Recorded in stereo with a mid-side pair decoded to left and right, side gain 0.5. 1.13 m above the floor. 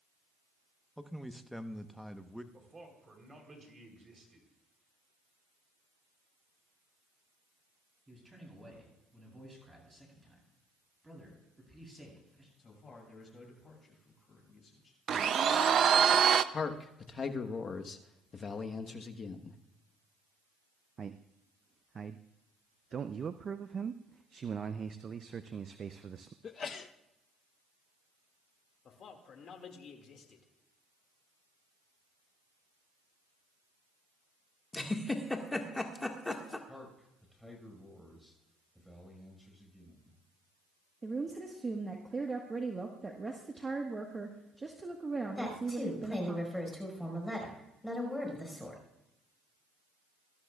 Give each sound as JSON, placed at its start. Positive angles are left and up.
{"t": 1.0, "sound": "a man speaking", "azimuth_deg": 5, "distance_m": 1.1}
{"t": 2.5, "sound": "a man speaking", "azimuth_deg": -25, "distance_m": 3.5}
{"t": 8.1, "sound": "a man speaking", "azimuth_deg": -10, "distance_m": 9.0}
{"t": 12.6, "sound": "a man speaking", "azimuth_deg": 35, "distance_m": 6.5}
{"t": 15.1, "sound": "a blender", "azimuth_deg": -45, "distance_m": 0.6}
{"t": 16.5, "sound": "a man speaking", "azimuth_deg": 40, "distance_m": 1.2}
{"t": 21.0, "sound": "a man speaking", "azimuth_deg": -40, "distance_m": 0.5}
{"t": 26.4, "sound": "a sneeze", "azimuth_deg": 45, "distance_m": 0.9}
{"t": 28.9, "sound": "a man speaking", "azimuth_deg": 55, "distance_m": 2.0}
{"t": 34.7, "sound": "a giggle", "azimuth_deg": 25, "distance_m": 1.7}
{"t": 36.7, "sound": "a man speaking", "azimuth_deg": 5, "distance_m": 5.0}
{"t": 41.0, "sound": "a woman speaking", "azimuth_deg": -25, "distance_m": 1.4}
{"t": 45.4, "sound": "a woman speaking", "azimuth_deg": 5, "distance_m": 5.0}